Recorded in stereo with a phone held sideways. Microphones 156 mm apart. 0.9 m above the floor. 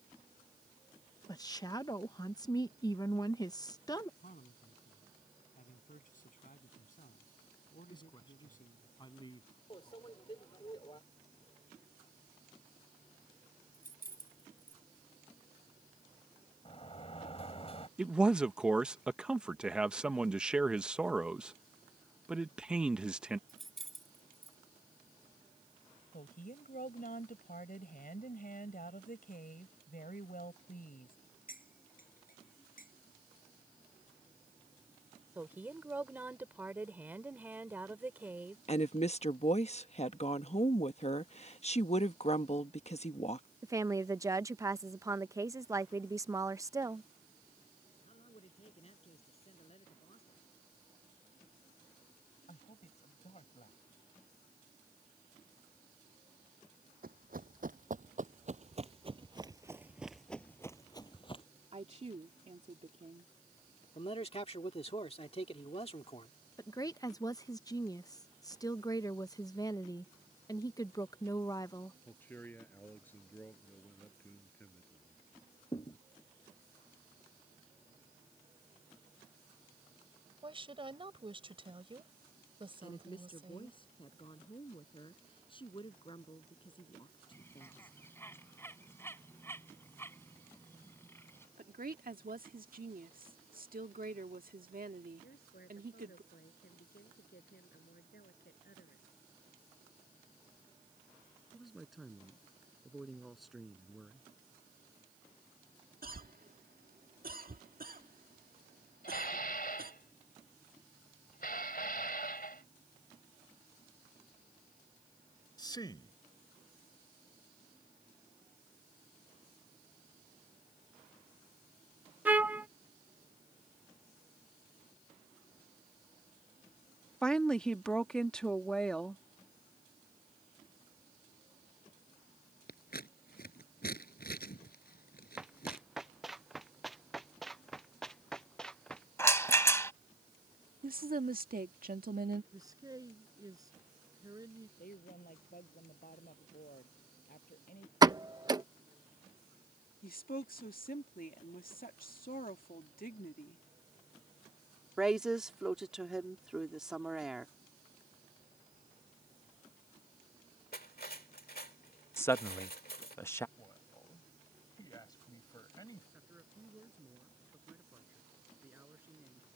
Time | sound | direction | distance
1.3 | a woman speaking | 25° left (ahead or behind) | ?
4.2 | a man speaking | 60° left (ahead or behind) | ?
7.9 | a man speaking | 30° left (ahead or behind) | ?
9.7 | a microwave | 35° left (ahead or behind) | ?
13.7 | keys jangling | 75° left (ahead or behind) | ?
16.6 | a sliding door | 40° left (ahead or behind) | ?
18.0 | a man speaking | 5° right (ahead or behind) | ?
23.5 | keys jangling | centre (ahead or behind) | ?
26.1 | a woman speaking | 65° left (ahead or behind) | ?
31.5 | cutlery clinking | 65° left (ahead or behind) | ?
35.4 | a woman speaking | 10° right (ahead or behind) | ?
38.7 | a woman speaking | 45° left (ahead or behind) | ?
43.6 | a woman speaking | 20° right (ahead or behind) | ?
48.0 | a man speaking | 40° left (ahead or behind) | ?
52.5 | a man speaking | 45° left (ahead or behind) | ?
57.0 | running footsteps | 70° right (ahead or behind) | ?
61.7 | a woman speaking | 45° right (ahead or behind) | ?
64.0 | a man speaking | 40° left (ahead or behind) | ?
66.6 | a woman speaking | 25° left (ahead or behind) | ?
72.0 | a man speaking | 10° left (ahead or behind) | ?
75.7 | a thud | 30° left (ahead or behind) | ?
80.4 | a woman speaking | 35° right (ahead or behind) | ?
82.8 | a woman speaking | 35° left (ahead or behind) | ?
87.3 | a bird | 15° left (ahead or behind) | ?
91.6 | a woman speaking | 65° right (ahead or behind) | ?
95.2 | a woman speaking | 85° left | ?
101.5 | a man speaking | centre (ahead or behind) | ?
106.0 | a cough | 70° right (ahead or behind) | ?
109.0 | dishes clattering | 70° left (ahead or behind) | ?
115.6 | a man speaking | 25° left (ahead or behind) | ?
122.2 | a trumpet | 10° right (ahead or behind) | ?
127.2 | a woman speaking | 5° left (ahead or behind) | ?
132.7 | scissors | 80° left | ?
135.4 | running footsteps | 5° right (ahead or behind) | ?
139.2 | a rattle | 15° left (ahead or behind) | ?
140.8 | a woman speaking | 70° right (ahead or behind) | ?
142.5 | a man speaking | 25° right (ahead or behind) | ?
144.8 | a woman speaking | 70° left (ahead or behind) | ?
148.0 | a pop | 25° right (ahead or behind) | ?
150.0 | a woman speaking | 70° left (ahead or behind) | ?
155.0 | a woman speaking | 5° right (ahead or behind) | ?
160.7 | cutlery clinking | 80° left | ?
162.2 | a man speaking | 15° left (ahead or behind) | ?
163.6 | a man speaking | 25° left (ahead or behind) | ?
166.1 | a man speaking | 15° right (ahead or behind) | ?